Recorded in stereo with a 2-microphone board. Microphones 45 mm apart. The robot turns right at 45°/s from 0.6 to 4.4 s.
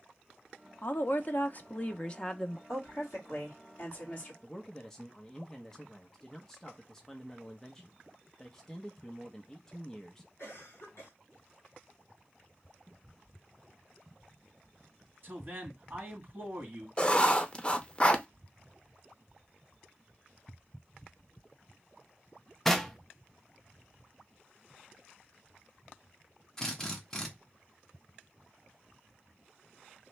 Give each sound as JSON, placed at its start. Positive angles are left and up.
{"t": 0.8, "sound": "a woman speaking", "azimuth_deg": 90, "distance_m": 0.5}
{"t": 2.7, "sound": "a woman speaking", "azimuth_deg": 85, "distance_m": 2.5}
{"t": 4.4, "sound": "a man speaking", "side_deg": 10, "distance_m": 0.8}
{"t": 10.4, "sound": "a cough", "side_deg": 60, "distance_m": 1.9}
{"t": 15.2, "sound": "a man speaking", "side_deg": -45, "distance_m": 1.8}
{"t": 17.0, "sound": "writing", "side_deg": 20, "distance_m": 0.6}
{"t": 22.6, "sound": "knocking", "side_deg": 5, "distance_m": 0.6}
{"t": 26.6, "sound": "a drill", "side_deg": 15, "distance_m": 1.2}